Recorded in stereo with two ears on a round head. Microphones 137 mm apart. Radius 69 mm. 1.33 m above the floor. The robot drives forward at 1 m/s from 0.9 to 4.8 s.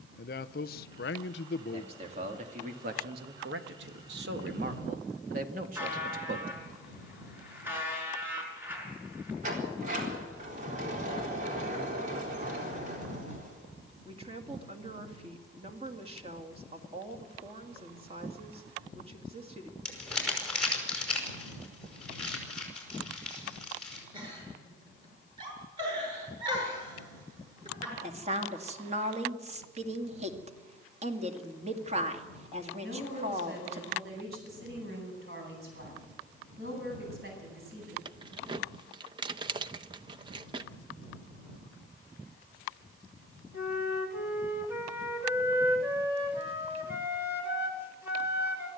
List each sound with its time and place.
0.2 s a man speaking: 65° left (ahead or behind), 0.8 m; by 2.7 s 25° left (ahead or behind), 1.6 m
1.7 s a man speaking: 35° right (ahead or behind), 2.5 m; by 6.6 s 55° right (ahead or behind), 1.9 m
5.8 s a buzzer: 15° right (ahead or behind), 5.5 m
9.4 s a sliding door: 50° right (ahead or behind), 4 m
14.1 s a woman speaking: 40° right (ahead or behind), 2.5 m
19.9 s crumpling: 5° left (ahead or behind), 5.5 m
24.1 s a giggle: 30° right (ahead or behind), 7 m
28.0 s a woman speaking: 45° right (ahead or behind), 2 m
32.8 s a woman speaking: 70° right (ahead or behind), 9 m
38.0 s keys jangling: 30° right (ahead or behind), 0.6 m
43.5 s a flute: 15° right (ahead or behind), 3 m